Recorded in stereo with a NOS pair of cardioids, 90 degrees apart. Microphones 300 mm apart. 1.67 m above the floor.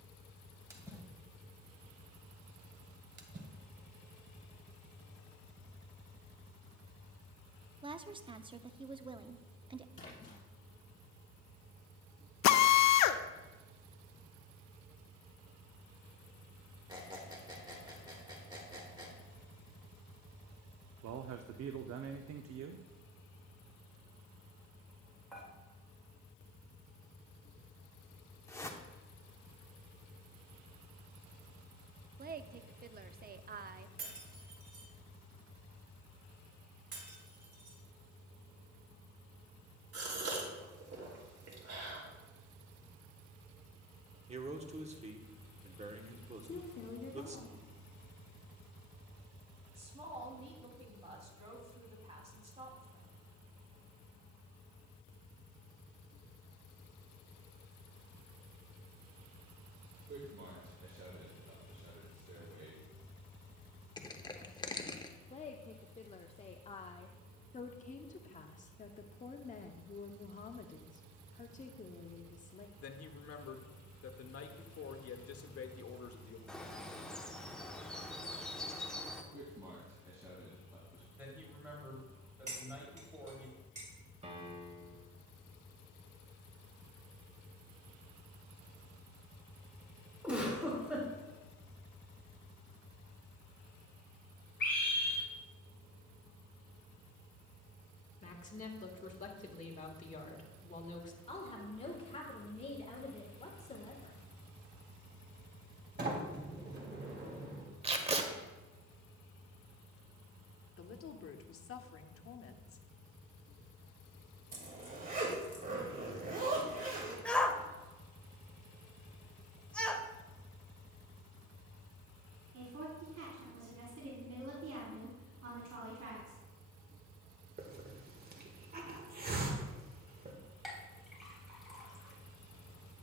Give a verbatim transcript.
Lazarus answered that he was willing, and... Well, has the beetle done anything to you? Plague, take the fiddler, say I. He arose to his feet and bearing his bosom. Let's... A small, neat-looking bus drove through the pass and stopped them. Good morning, I shouted up the shuttered stairway. Plague, take the fiddler, say I. Though it came to pass that the poor men who were Muhammadans particularly disliked. Then he remembered that the night before he had disobeyed the orders of the Lord. Quick march, I shouted up the... Then he remembered that the night before he... Max Neff looked reflectively about the yard, while Noakes... I'll have no capital made out of it whatsoever. The little brute was suffering torments. A fourth detachment was arrested in the middle of the avenue on the trolley tracks.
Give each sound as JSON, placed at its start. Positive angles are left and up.
{"t": 0.7, "sound": "a splash", "azimuth_deg": -10, "distance_m": 1.9}
{"t": 3.2, "sound": "a splash", "azimuth_deg": -40, "distance_m": 1.4}
{"t": 7.8, "sound": "a woman speaking", "azimuth_deg": -20, "distance_m": 0.6}
{"t": 9.9, "sound": "a splash", "azimuth_deg": 40, "distance_m": 4.0}
{"t": 12.4, "sound": "a drill", "azimuth_deg": 70, "distance_m": 0.5}
{"t": 16.9, "sound": "a squeak", "azimuth_deg": -15, "distance_m": 1.9}
{"t": 21.0, "sound": "a man speaking", "azimuth_deg": -65, "distance_m": 0.7}
{"t": 25.3, "sound": "dishes clattering", "azimuth_deg": 0, "distance_m": 2.0}
{"t": 28.5, "sound": "a whoosh", "azimuth_deg": 10, "distance_m": 1.0}
{"t": 32.2, "sound": "a woman speaking", "azimuth_deg": -30, "distance_m": 0.6}
{"t": 34.0, "sound": "breaking glass", "azimuth_deg": -55, "distance_m": 4.0}
{"t": 39.9, "sound": "a gasp", "azimuth_deg": -60, "distance_m": 2.5}
{"t": 44.3, "sound": "a man speaking", "azimuth_deg": -25, "distance_m": 1.2}
{"t": 46.4, "sound": "a woman speaking", "azimuth_deg": 35, "distance_m": 1.2}
{"t": 49.8, "sound": "a woman speaking", "azimuth_deg": -20, "distance_m": 3.0}
{"t": 60.1, "sound": "a man speaking", "azimuth_deg": -45, "distance_m": 1.8}
{"t": 64.0, "sound": "crushing", "azimuth_deg": 15, "distance_m": 0.8}
{"t": 65.3, "sound": "a woman speaking", "azimuth_deg": 20, "distance_m": 0.5}
{"t": 67.5, "sound": "a woman speaking", "azimuth_deg": 25, "distance_m": 0.8}
{"t": 72.8, "sound": "a man speaking", "azimuth_deg": 55, "distance_m": 1.2}
{"t": 76.5, "sound": "a bird", "azimuth_deg": 0, "distance_m": 1.0}
{"t": 79.3, "sound": "a man speaking", "azimuth_deg": -10, "distance_m": 2.5}
{"t": 81.1, "sound": "a man speaking", "azimuth_deg": -5, "distance_m": 3.0}
{"t": 82.5, "sound": "cutlery clinking", "azimuth_deg": -25, "distance_m": 2.5}
{"t": 84.2, "sound": "a piano", "azimuth_deg": -25, "distance_m": 1.9}
{"t": 90.2, "sound": "a giggle", "azimuth_deg": -5, "distance_m": 3.5}
{"t": 94.6, "sound": "a scream", "azimuth_deg": 35, "distance_m": 2.5}
{"t": 98.2, "sound": "a woman speaking", "azimuth_deg": 25, "distance_m": 1.7}
{"t": 101.3, "sound": "a woman speaking", "azimuth_deg": 20, "distance_m": 1.6}
{"t": 106.0, "sound": "a sliding door", "azimuth_deg": -35, "distance_m": 3.0}
{"t": 107.8, "sound": "tape being pulled", "azimuth_deg": -20, "distance_m": 1.0}
{"t": 110.8, "sound": "a woman speaking", "azimuth_deg": 50, "distance_m": 1.1}
{"t": 114.5, "sound": "a zipper", "azimuth_deg": -30, "distance_m": 2.5}
{"t": 117.2, "sound": "a shout", "azimuth_deg": 5, "distance_m": 1.3}
{"t": 122.5, "sound": "a woman speaking", "azimuth_deg": -60, "distance_m": 4.0}
{"t": 127.6, "sound": "a hiss", "azimuth_deg": -35, "distance_m": 1.7}
{"t": 130.6, "sound": "a clink", "azimuth_deg": 0, "distance_m": 3.5}